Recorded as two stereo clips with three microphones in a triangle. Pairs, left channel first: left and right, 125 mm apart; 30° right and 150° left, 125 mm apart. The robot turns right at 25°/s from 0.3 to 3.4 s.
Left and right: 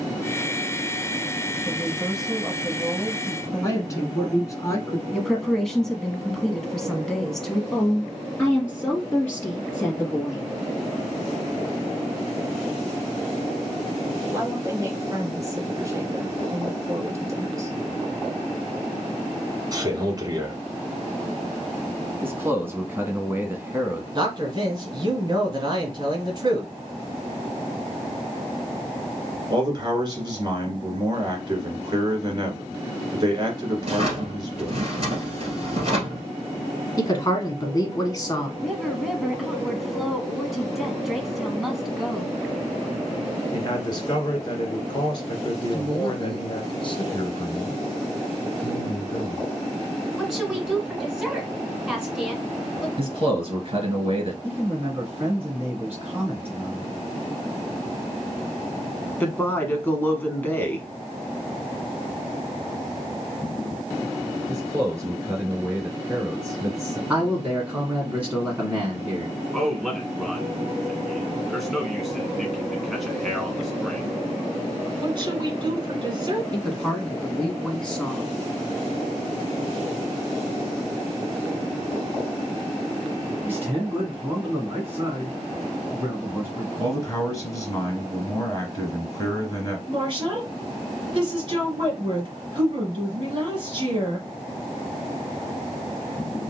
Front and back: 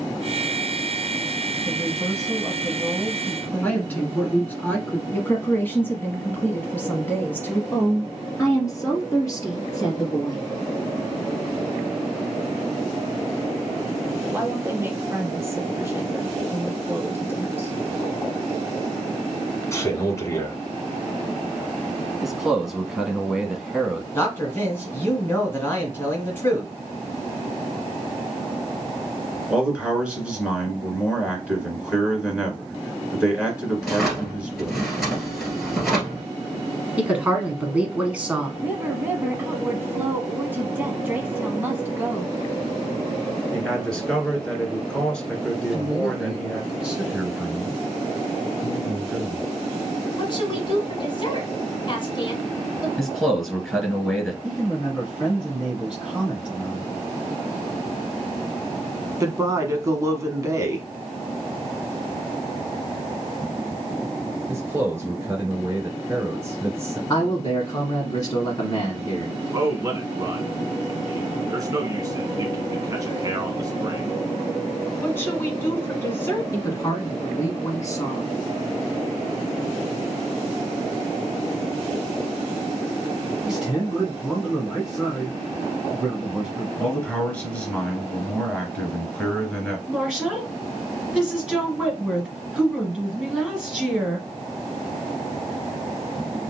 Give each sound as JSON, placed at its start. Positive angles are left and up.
{"t": 1.6, "sound": "a woman speaking", "azimuth_deg": 175, "distance_m": 1.6}
{"t": 3.6, "sound": "a woman speaking", "azimuth_deg": 40, "distance_m": 1.5}
{"t": 5.1, "sound": "a woman speaking", "azimuth_deg": 10, "distance_m": 1.0}
{"t": 7.7, "sound": "a woman speaking", "azimuth_deg": 20, "distance_m": 1.3}
{"t": 14.3, "sound": "a woman speaking", "azimuth_deg": -145, "distance_m": 2.5}
{"t": 19.7, "sound": "a man speaking", "azimuth_deg": -70, "distance_m": 1.2}
{"t": 22.2, "sound": "a man speaking", "azimuth_deg": -125, "distance_m": 1.1}
{"t": 24.1, "sound": "a man speaking", "azimuth_deg": -90, "distance_m": 1.7}
{"t": 29.5, "sound": "a man speaking", "azimuth_deg": -130, "distance_m": 2.0}
{"t": 33.8, "sound": "a drawer", "azimuth_deg": -120, "distance_m": 1.8}
{"t": 37.0, "sound": "a woman speaking", "azimuth_deg": 80, "distance_m": 1.1}
{"t": 38.6, "sound": "a woman speaking", "azimuth_deg": -175, "distance_m": 1.1}
{"t": 43.5, "sound": "a man speaking", "azimuth_deg": 50, "distance_m": 1.7}
{"t": 45.6, "sound": "a man speaking", "azimuth_deg": 70, "distance_m": 2.0}
{"t": 50.2, "sound": "a woman speaking", "azimuth_deg": -5, "distance_m": 2.0}
{"t": 53.0, "sound": "a man speaking", "azimuth_deg": -120, "distance_m": 2.0}
{"t": 54.4, "sound": "a man speaking", "azimuth_deg": -135, "distance_m": 1.7}
{"t": 59.2, "sound": "a woman speaking", "azimuth_deg": 140, "distance_m": 1.0}
{"t": 64.5, "sound": "a man speaking", "azimuth_deg": -145, "distance_m": 2.5}
{"t": 67.1, "sound": "a man speaking", "azimuth_deg": -25, "distance_m": 1.1}
{"t": 69.5, "sound": "a man speaking", "azimuth_deg": 180, "distance_m": 1.4}
{"t": 75.0, "sound": "a woman speaking", "azimuth_deg": -90, "distance_m": 1.4}
{"t": 76.5, "sound": "a woman speaking", "azimuth_deg": 15, "distance_m": 1.2}
{"t": 83.4, "sound": "a man speaking", "azimuth_deg": -135, "distance_m": 1.7}
{"t": 86.8, "sound": "a man speaking", "azimuth_deg": 45, "distance_m": 2.0}
{"t": 89.9, "sound": "a woman speaking", "azimuth_deg": -125, "distance_m": 2.5}